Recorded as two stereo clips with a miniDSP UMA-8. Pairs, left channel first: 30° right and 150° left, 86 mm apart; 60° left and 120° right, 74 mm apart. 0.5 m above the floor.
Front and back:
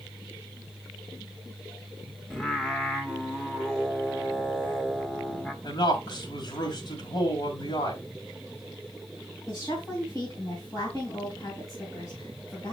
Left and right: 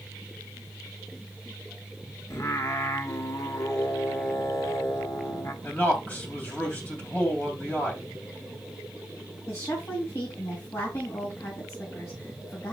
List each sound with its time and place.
2.3 s singing: 50° left, 1.4 m
5.6 s a man speaking: 5° right, 3 m
9.5 s a woman speaking: 25° left, 3.5 m